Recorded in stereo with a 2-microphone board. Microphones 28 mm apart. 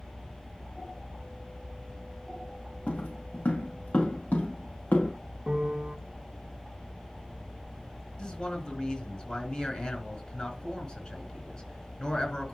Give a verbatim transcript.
This is one of the reasons why mere animals cannot form such ideas, nor ever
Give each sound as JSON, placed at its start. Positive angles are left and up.
{"t": 2.9, "sound": "footsteps", "side_deg": 70, "distance_m": 5.0}
{"t": 5.5, "sound": "a piano", "side_deg": -35, "distance_m": 1.0}
{"t": 8.2, "sound": "a man speaking", "side_deg": 35, "distance_m": 4.0}